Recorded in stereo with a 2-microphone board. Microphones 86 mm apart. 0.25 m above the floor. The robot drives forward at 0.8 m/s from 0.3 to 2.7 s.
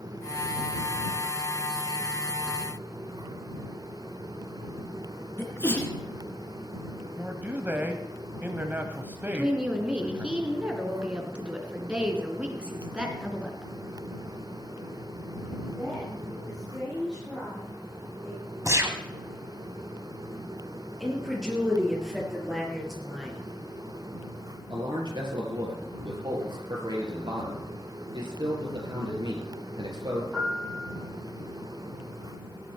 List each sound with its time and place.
5.4 s a sneeze: 30° left (ahead or behind), 3.5 m
7.2 s a man speaking: 25° right (ahead or behind), 1.1 m
9.3 s a woman speaking: 15° right (ahead or behind), 2.5 m
15.7 s a woman speaking: 5° right (ahead or behind), 7.5 m
18.6 s a gunshot: 35° right (ahead or behind), 1.4 m
21.0 s a woman speaking: centre (ahead or behind), 4.5 m
24.7 s a man speaking: 60° right (ahead or behind), 4.5 m
30.3 s a piano: 5° right (ahead or behind), 9 m